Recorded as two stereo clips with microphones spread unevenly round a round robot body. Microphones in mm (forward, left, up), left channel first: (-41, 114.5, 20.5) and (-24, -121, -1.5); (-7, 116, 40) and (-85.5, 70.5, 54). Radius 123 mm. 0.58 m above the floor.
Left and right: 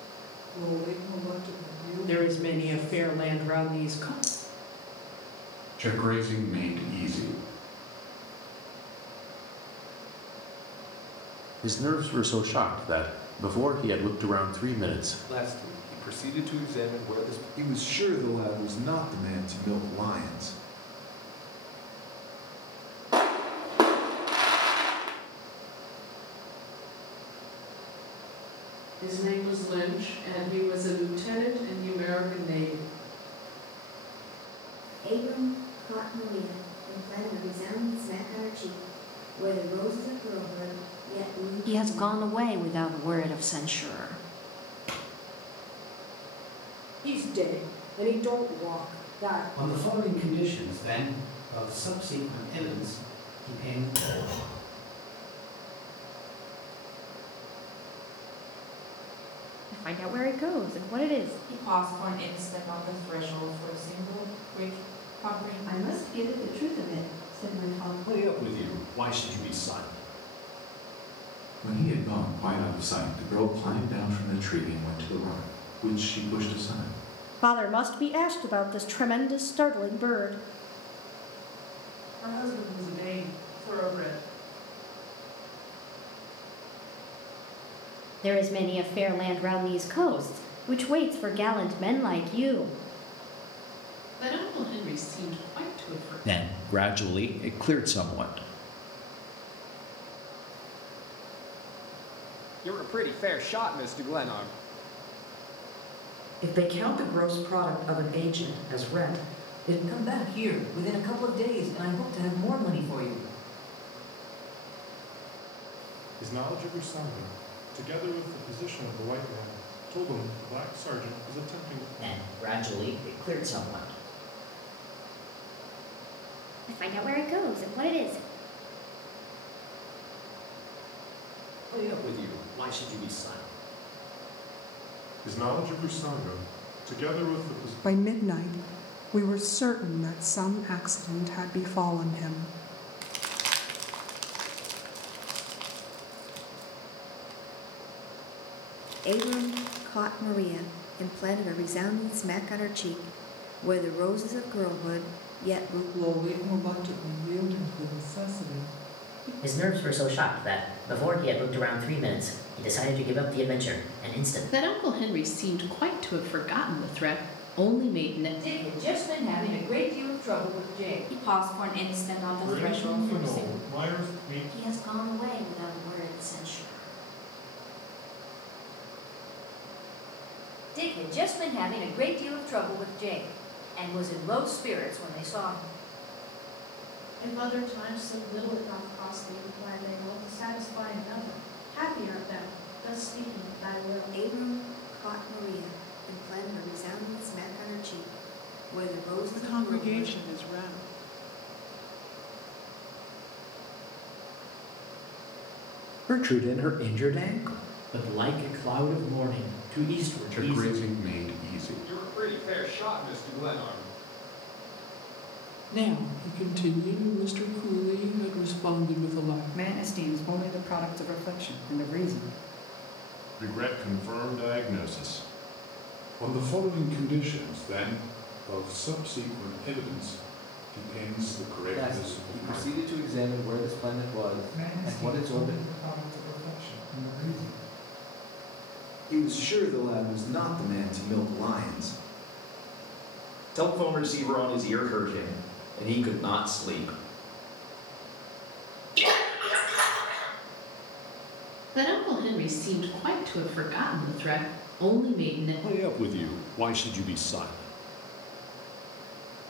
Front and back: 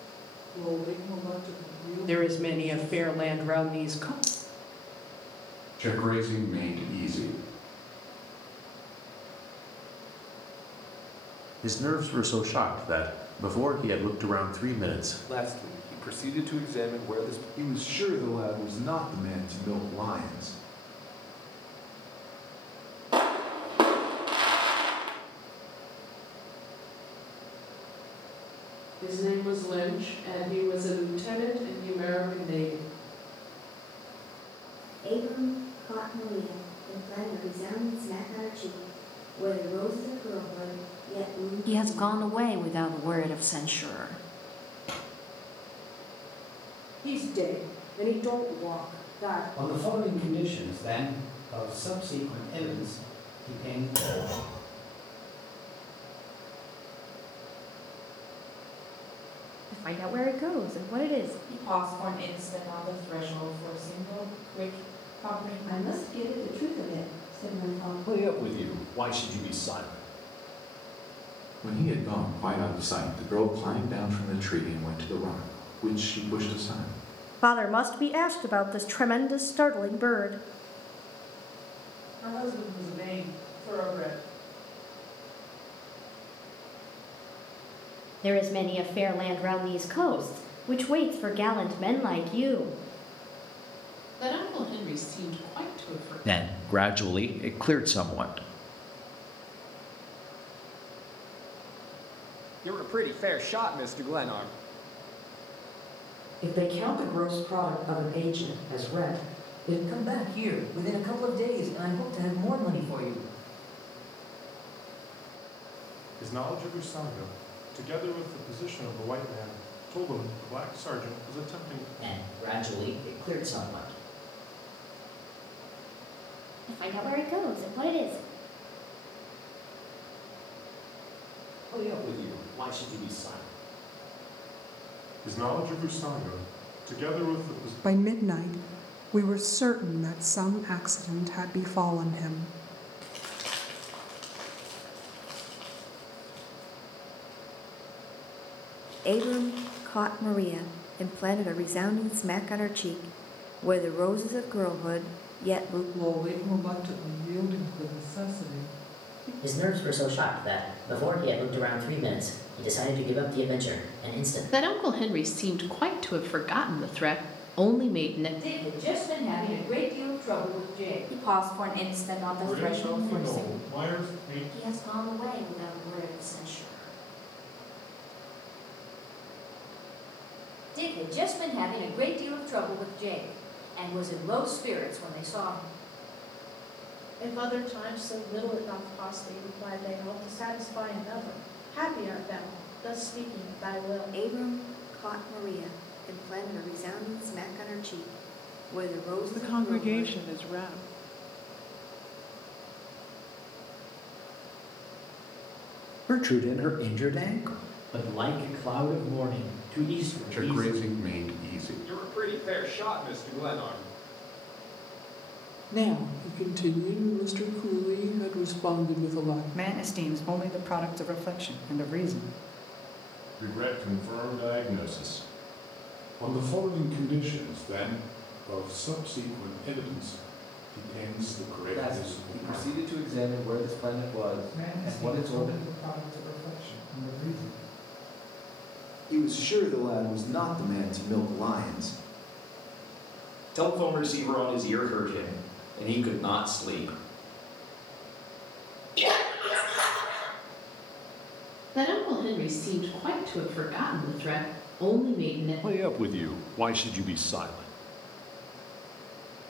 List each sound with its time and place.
0.5 s a woman speaking: 45° right, 2.5 m; by 3.1 s 45° left, 2 m
2.1 s a woman speaking: 120° left, 1.6 m
4.2 s a rattle: 20° left, 0.7 m
5.8 s a man speaking: 25° right, 2.5 m
11.6 s a man speaking: 130° right, 0.9 m
15.3 s a man speaking: 85° left, 1.7 m
17.6 s a man speaking: 70° right, 1.2 m
23.1 s a pop: 145° right, 1.0 m
29.0 s a woman speaking: 70° right, 1.9 m
35.0 s a woman speaking: 40° right, 2.5 m
41.7 s a woman speaking: 5° left, 0.7 m
44.9 s a pop: 25° right, 1.9 m
47.0 s a woman speaking: 20° right, 1.4 m
49.6 s a man speaking: 70° right, 3 m
54.0 s a clunk: 80° left, 1.9 m
59.7 s a woman speaking: 150° right, 0.7 m
61.5 s a woman speaking: 55° right, 4 m
65.7 s a woman speaking: 5° right, 4 m
68.0 s a man speaking: 75° left, 1.8 m
71.6 s a man speaking: 105° left, 2.5 m
77.4 s a woman speaking: 40° left, 0.7 m
82.2 s a woman speaking: 65° right, 3.5 m
88.2 s a woman speaking: 5° right, 0.9 m
94.2 s a woman speaking: 50° left, 2.5 m
96.2 s a man speaking: 70° left, 0.7 m
102.6 s a man speaking: 170° left, 0.8 m
106.4 s a woman speaking: 110° right, 1.6 m
109.9 s a man speaking: 155° left, 4 m
116.2 s a man speaking: 50° right, 1.2 m
122.0 s a man speaking: 160° right, 1.8 m
126.7 s a woman speaking: 130° right, 1.1 m
131.7 s a man speaking: 95° right, 1.6 m
135.2 s a man speaking: 140° left, 4.5 m
137.8 s a woman speaking: 170° left, 0.6 m
143.0 s crumpling: 60° right, 0.6 m
149.1 s a woman speaking: 70° left, 0.7 m
155.9 s a woman speaking: 70° right, 1.3 m
159.4 s a man speaking: straight behind, 3 m
164.5 s a woman speaking: 90° left, 0.8 m
168.4 s a woman speaking: 10° right, 2.5 m
171.1 s a woman speaking: 150° left, 4.5 m
172.4 s a man speaking: 15° right, 3 m
174.5 s a woman speaking: 50° right, 3 m
180.8 s a woman speaking: 170° left, 3 m
187.2 s a woman speaking: 95° left, 3 m
194.1 s a woman speaking: 100° left, 1.7 m
199.3 s a woman speaking: 95° left, 1.0 m
206.1 s a man speaking: 15° left, 1.0 m
207.9 s a man speaking: 65° right, 1.5 m
210.3 s a man speaking: 140° left, 2 m
211.8 s a man speaking: 105° left, 3 m
215.7 s a woman speaking: 75° left, 1.3 m
219.5 s a man speaking: 110° left, 1.2 m
223.4 s a man speaking: 175° right, 3 m
226.2 s a man speaking: 145° right, 1.5 m
231.7 s a man speaking: 130° right, 1.2 m
234.5 s a man speaking: 35° right, 3 m
239.1 s a man speaking: 45° left, 2 m
243.6 s a man speaking: 20° left, 1.9 m
249.0 s a splash: 40° right, 5 m
251.8 s a woman speaking: 80° right, 1.5 m
255.6 s a man speaking: 130° left, 0.9 m